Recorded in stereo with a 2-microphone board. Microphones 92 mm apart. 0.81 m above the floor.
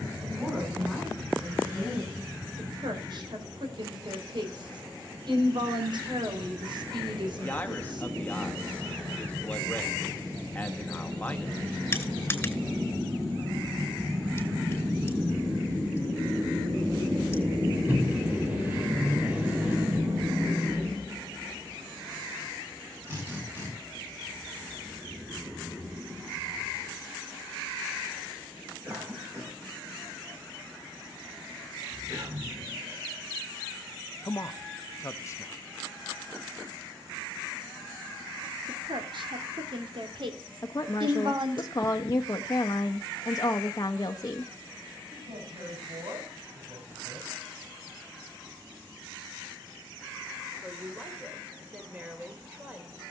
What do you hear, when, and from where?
0.2 s a woman speaking: 15° right (ahead or behind), 8.5 m; by 2.3 s 5° right (ahead or behind), 7.5 m
2.6 s a woman speaking: 60° right (ahead or behind), 3.5 m
7.4 s a man speaking: 15° left (ahead or behind), 1.4 m
11.9 s crushing: 25° left (ahead or behind), 3.5 m
17.9 s a microwave: 20° right (ahead or behind), 2 m
23.1 s a drill: 25° right (ahead or behind), 8 m
28.9 s a cough: 30° right (ahead or behind), 6.5 m
34.2 s a man speaking: 30° left (ahead or behind), 0.7 m
38.7 s a woman speaking: 65° right (ahead or behind), 2.5 m
40.6 s a woman speaking: 40° left (ahead or behind), 0.8 m
45.1 s a man speaking: 70° right (ahead or behind), 6.5 m
50.6 s a woman speaking: 15° right (ahead or behind), 3 m